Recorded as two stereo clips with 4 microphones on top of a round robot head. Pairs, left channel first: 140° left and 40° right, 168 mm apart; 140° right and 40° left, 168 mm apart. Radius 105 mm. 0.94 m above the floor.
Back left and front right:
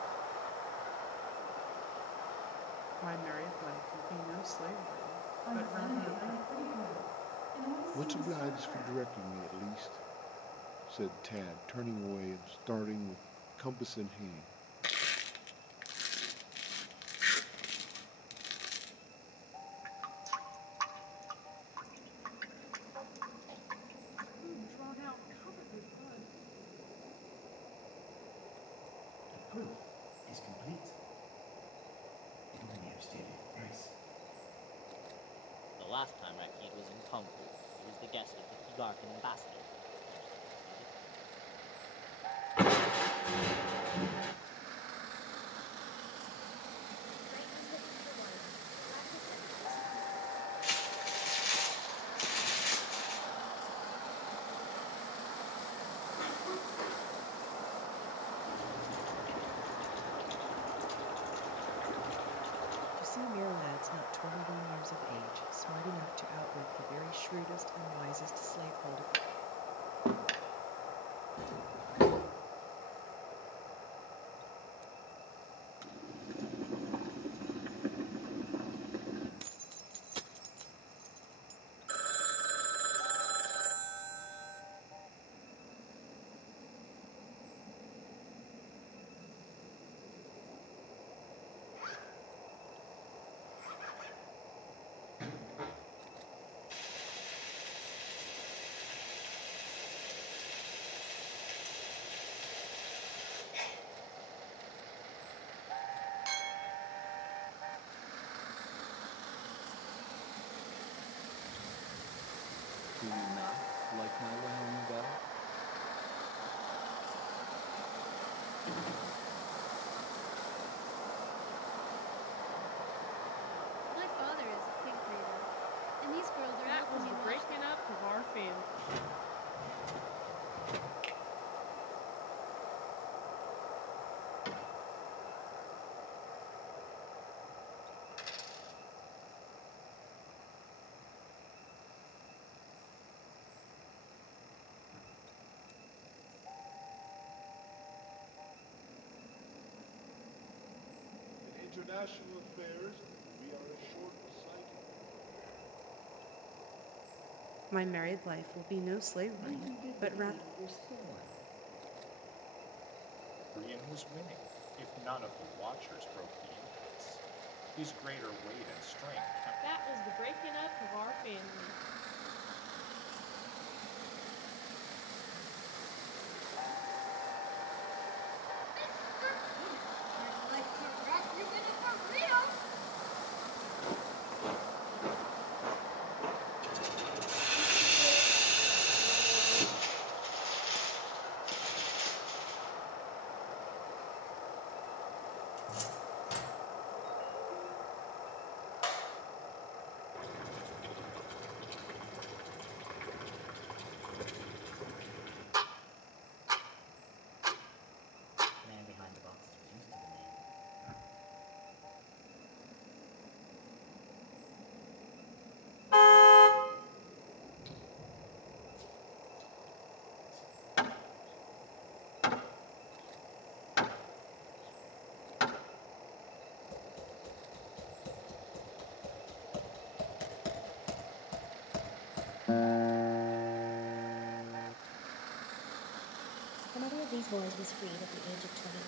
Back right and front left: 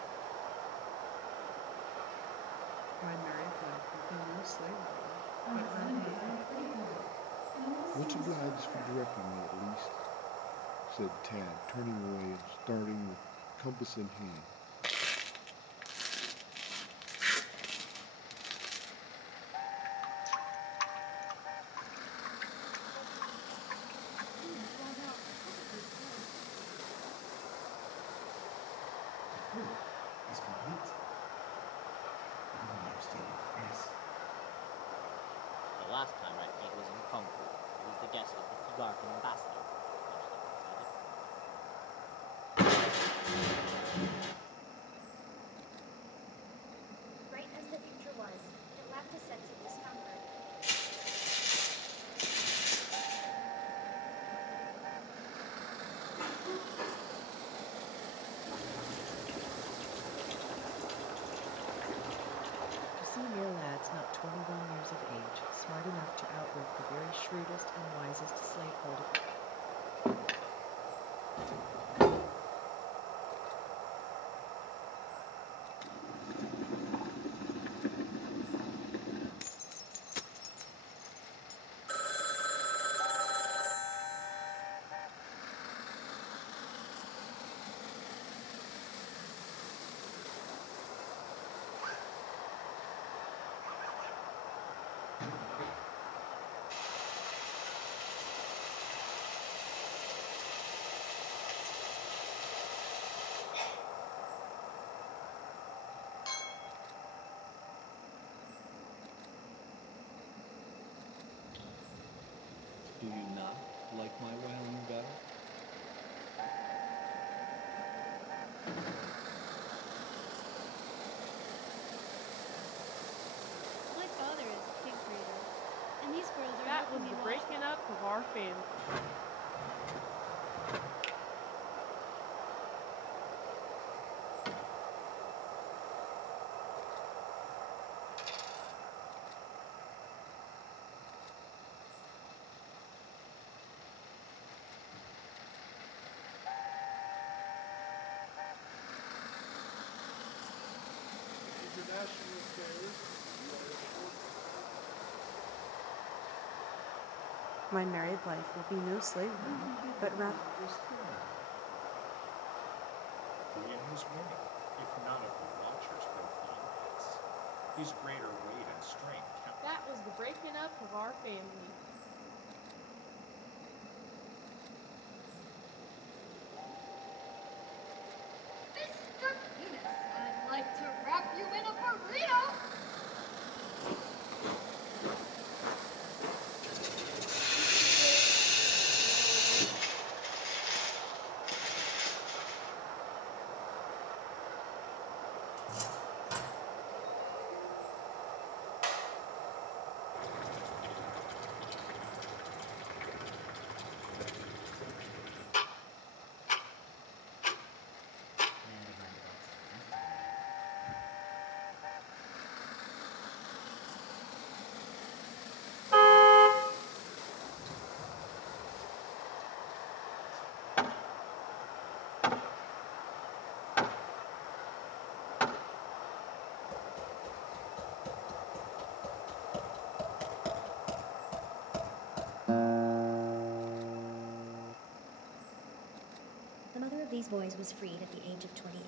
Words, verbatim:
Much obliged for directing me, at least, said Tad, turning away and starting with compass in hand. The proof is complete. Even though you're still in Greece. The last time Rakid was in Concord, he was the guest of the Tigarkan ambassador. Mostly succeeded. Right as the future was, the practice that peace comes with suffering. To see more lads not twenty-one years of age, smart enough to outwit the very shrewdest and wisest slaveholder. Do you not like my Wyoming Valley? My father is a pig breeder, and these girls are that helping me watch. That was the breaking up of our family. International affairs, we are a short-sighted people. My married life will be no slavery, but rather... We're still married. Liam was winning, if none of the watchers broke the impasse. His greater weight and strength kept... That was the breaking up of our family. Mister Peanut, I'd like to wrap you in a burrito! Man behind the box enters the room. The mother of these boys was freed at the age of twenty-eight.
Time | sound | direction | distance
3.0 | a woman speaking | 50° left | 1.3 m
5.5 | a woman speaking | 140° right | 9.5 m
7.9 | a man speaking | 130° right | 0.7 m
14.8 | crushing | 130° left | 0.5 m
19.9 | a running tap | 115° right | 0.8 m
24.4 | a woman speaking | 165° left | 4 m
29.3 | a man speaking | 170° right | 8 m
35.8 | a man speaking | 175° left | 0.6 m
42.6 | crushing | 140° right | 2 m
47.3 | a woman speaking | 115° left | 4.5 m
50.6 | crumpling | 170° left | 5.5 m
56.2 | a cough | 140° left | 7.5 m
58.5 | boiling | 125° left | 8.5 m
63.0 | a woman speaking | 60° right | 0.9 m
69.1 | tapping | 40° right | 0.7 m
71.4 | a doorbell | 125° left | 3 m
75.8 | boiling | 110° right | 3 m
79.4 | keys jangling | 100° right | 0.5 m
81.9 | a phone ringing | 55° right | 1.8 m
91.7 | a zipper | 110° left | 4 m
95.2 | a rattle | 125° right | 2.5 m
96.7 | frying | 175° right | 6.5 m
103.5 | a sneeze | 160° left | 3 m
106.3 | a clink | 70° right | 0.7 m
111.3 | chewing | 170° right | 7.5 m
113.0 | a man speaking | 35° left | 1.0 m
118.7 | a gunshot | 170° left | 1.0 m
123.9 | a woman speaking | 10° right | 0.6 m
126.7 | a woman speaking | 140° left | 0.8 m
128.7 | a drawer | 35° right | 0.7 m
131.0 | a finger snap | 40° left | 0.8 m
134.4 | a cupboard door | 130° left | 3.5 m
138.1 | a dropped coin | 100° left | 3 m
144.9 | a whoosh | 150° right | 4.5 m
151.4 | a man speaking | 95° right | 2 m
155.2 | breathing | 175° left | 7.5 m
157.7 | a woman speaking | 30° right | 0.8 m
159.3 | a woman speaking | 125° right | 3.5 m
163.5 | a man speaking | 50° left | 1.6 m
169.6 | a woman speaking | 105° left | 1.2 m
178.8 | a shout | 50° right | 2 m
183.6 | footsteps | 150° left | 1.0 m
186.6 | a hiss | 125° right | 5 m
189.8 | crumpling | 165° right | 6.5 m
195.6 | a cupboard door | 110° left | 5 m
197.0 | a ringtone | 125° right | 4.5 m
198.8 | a clap | 80° left | 2.5 m
200.1 | boiling | 140° right | 7.5 m
205.5 | ticking | 105° right | 1.0 m
208.6 | a man speaking | 120° right | 4 m
210.8 | a whoosh | 115° right | 4 m
215.9 | a car horn | 120° left | 4 m
217.4 | chewing | 150° left | 5.5 m
220.8 | hammering | 140° left | 1.8 m
226.7 | tapping | 135° left | 6 m
232.5 | a guitar | 90° left | 0.7 m
236.7 | a woman speaking | 80° left | 1.2 m